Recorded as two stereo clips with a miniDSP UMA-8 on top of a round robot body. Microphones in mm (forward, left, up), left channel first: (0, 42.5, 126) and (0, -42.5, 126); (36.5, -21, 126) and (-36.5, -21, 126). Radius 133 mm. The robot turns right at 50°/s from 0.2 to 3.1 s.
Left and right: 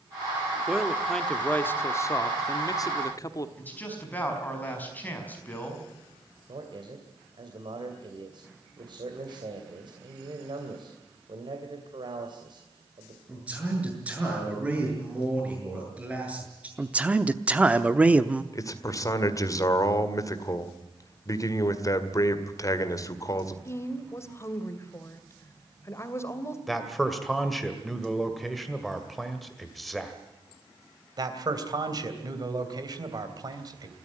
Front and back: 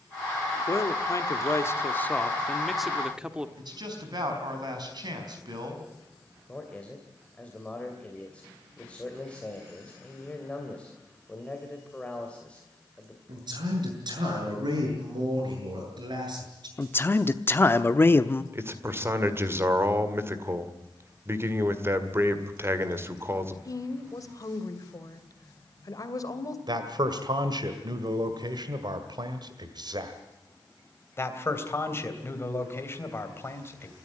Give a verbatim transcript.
Boil a pint of rice till soft, then mix it with a couple of... It's just about our last chance, Bill. Or is it? As the modern idiots would certainly say it is, a mere numbness or negative paralysis. From time to time, a ray of morning or a blast. From time to time, a ray of... Its personages are all mythical, beginning with that brave protagonist who calls... He was hungry for it, and I was almost... That first Han ship knew the location of our plants exactly. That first Han ship knew the location of our plants exactly.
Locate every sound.
0.7 s a man speaking: 15° right, 1.5 m; by 3.5 s 105° left, 1.5 m
3.6 s a man speaking: 160° left, 5 m
6.5 s a man speaking: 75° right, 3 m
13.3 s a man speaking: 165° right, 8.5 m
16.8 s a man speaking: 30° right, 1.0 m
18.5 s a man speaking: 130° left, 2 m
23.6 s a woman speaking: 35° left, 2.5 m
26.7 s a man speaking: straight behind, 1.9 m
31.2 s a man speaking: 55° right, 3 m